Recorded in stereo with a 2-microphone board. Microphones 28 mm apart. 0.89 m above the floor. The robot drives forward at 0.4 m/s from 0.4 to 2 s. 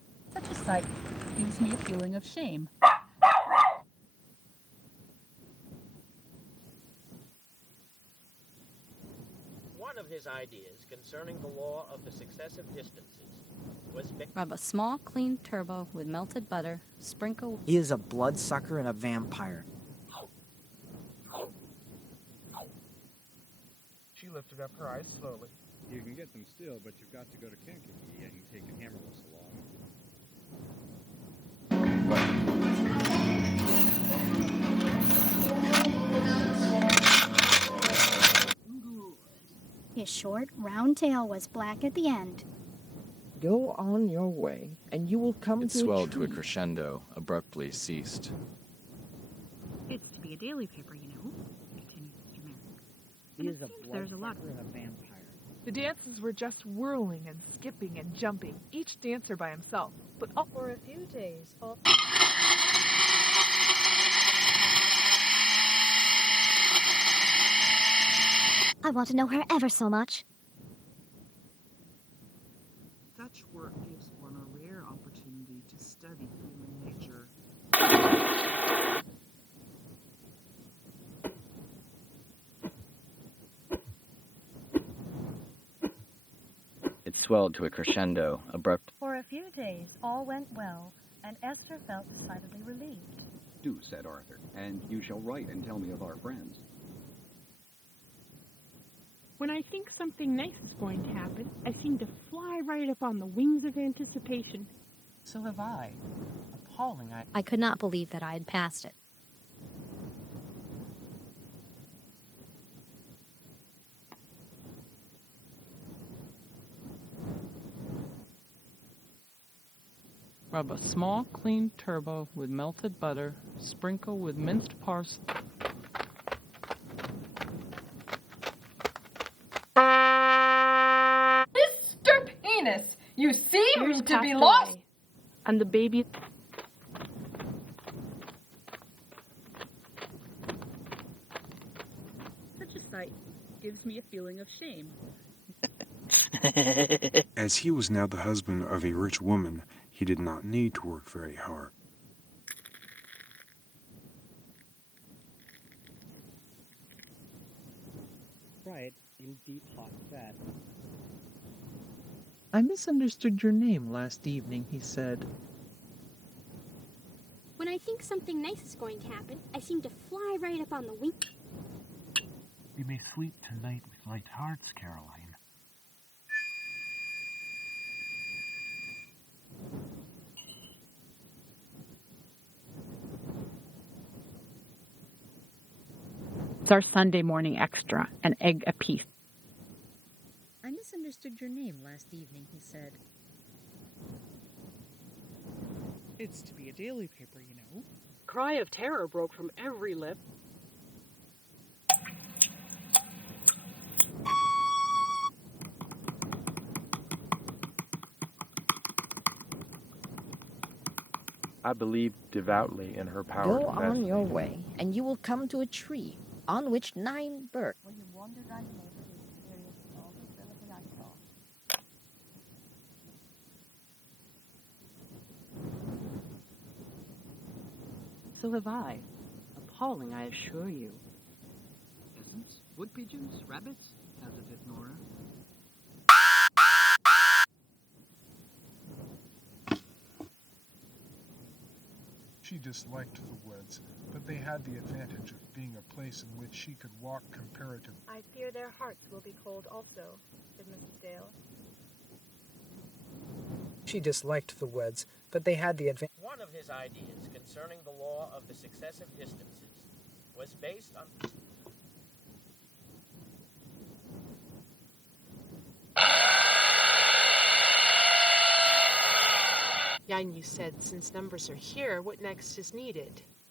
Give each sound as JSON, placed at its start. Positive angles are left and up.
{"t": 0.3, "sound": "a woman speaking", "side_deg": -5}
{"t": 2.8, "sound": "a dog barking", "side_deg": -20}
{"t": 9.7, "sound": "a man speaking", "side_deg": -30}
{"t": 14.3, "sound": "a woman speaking", "side_deg": 5}
{"t": 17.7, "sound": "a man speaking", "side_deg": -10}
{"t": 20.1, "sound": "tape being pulled", "side_deg": -50}
{"t": 24.2, "sound": "a man speaking", "side_deg": 40}
{"t": 25.9, "sound": "a man speaking", "side_deg": -20}
{"t": 31.7, "sound": "a dropped coin", "side_deg": -30}
{"t": 38.6, "sound": "a woman speaking", "side_deg": 0}
{"t": 40.0, "sound": "a woman speaking", "side_deg": 0}
{"t": 43.4, "sound": "a man speaking", "side_deg": 15}
{"t": 45.6, "sound": "a man speaking", "side_deg": -15}
{"t": 49.9, "sound": "a woman speaking", "side_deg": 50}
{"t": 53.4, "sound": "a man speaking", "side_deg": 60}
{"t": 55.7, "sound": "a woman speaking", "side_deg": -40}
{"t": 60.5, "sound": "a woman speaking", "side_deg": 20}
{"t": 61.9, "sound": "a blender", "side_deg": 30}
{"t": 68.8, "sound": "a woman speaking", "side_deg": -25}
{"t": 73.2, "sound": "a woman speaking", "side_deg": -30}
{"t": 77.7, "sound": "a splash", "side_deg": -55}
{"t": 81.2, "sound": "a whoosh", "side_deg": 80}
{"t": 87.1, "sound": "a man speaking", "side_deg": 55}
{"t": 89.0, "sound": "a woman speaking", "side_deg": -80}
{"t": 93.6, "sound": "a man speaking", "side_deg": 55}
{"t": 99.4, "sound": "a woman speaking", "side_deg": 70}
{"t": 105.3, "sound": "a woman speaking", "side_deg": -20}
{"t": 107.3, "sound": "a woman speaking", "side_deg": -10}
{"t": 114.1, "sound": "tapping", "side_deg": 60}
{"t": 120.5, "sound": "a woman speaking", "side_deg": 40}
{"t": 125.3, "sound": "running footsteps", "side_deg": -30}
{"t": 129.8, "sound": "a trumpet", "side_deg": -20}
{"t": 131.6, "sound": "a shout", "side_deg": 40}
{"t": 133.8, "sound": "a woman speaking", "side_deg": -45}
{"t": 136.1, "sound": "running footsteps", "side_deg": -45}
{"t": 142.6, "sound": "a woman speaking", "side_deg": 50}
{"t": 145.6, "sound": "laughter", "side_deg": 65}
{"t": 147.4, "sound": "a man speaking", "side_deg": 5}
{"t": 152.5, "sound": "crushing", "side_deg": 75}
{"t": 158.7, "sound": "a man speaking", "side_deg": 75}
{"t": 162.5, "sound": "a woman speaking", "side_deg": 30}
{"t": 167.6, "sound": "a woman speaking", "side_deg": -10}
{"t": 171.2, "sound": "cutlery clinking", "side_deg": 45}
{"t": 172.8, "sound": "a man speaking", "side_deg": 60}
{"t": 176.3, "sound": "a flute", "side_deg": 20}
{"t": 180.4, "sound": "dishes clattering", "side_deg": 85}
{"t": 186.7, "sound": "a woman speaking", "side_deg": -50}
{"t": 190.6, "sound": "a woman speaking", "side_deg": -15}
{"t": 196.2, "sound": "a woman speaking", "side_deg": 15}
{"t": 198.3, "sound": "a woman speaking", "side_deg": -65}
{"t": 201.9, "sound": "dripping", "side_deg": 60}
{"t": 204.2, "sound": "a violin", "side_deg": 25}
{"t": 205.6, "sound": "typing on a keyboard", "side_deg": 85}
{"t": 211.6, "sound": "a man speaking", "side_deg": 65}
{"t": 213.4, "sound": "a man speaking", "side_deg": -5}
{"t": 217.8, "sound": "a woman speaking", "side_deg": -15}
{"t": 221.7, "sound": "a camera shutter", "side_deg": 75}
{"t": 228.3, "sound": "a woman speaking", "side_deg": -55}
{"t": 232.2, "sound": "a man speaking", "side_deg": 45}
{"t": 236.1, "sound": "an alarm", "side_deg": 10}
{"t": 239.7, "sound": "a drawer", "side_deg": -20}
{"t": 242.4, "sound": "a man speaking", "side_deg": -25}
{"t": 248.1, "sound": "a woman speaking", "side_deg": 65}
{"t": 253.9, "sound": "a man speaking", "side_deg": 15}
{"t": 256.2, "sound": "a man speaking", "side_deg": 5}
{"t": 261.2, "sound": "a drawer", "side_deg": -30}
{"t": 266.0, "sound": "a drill", "side_deg": -45}
{"t": 270.1, "sound": "a woman speaking", "side_deg": -25}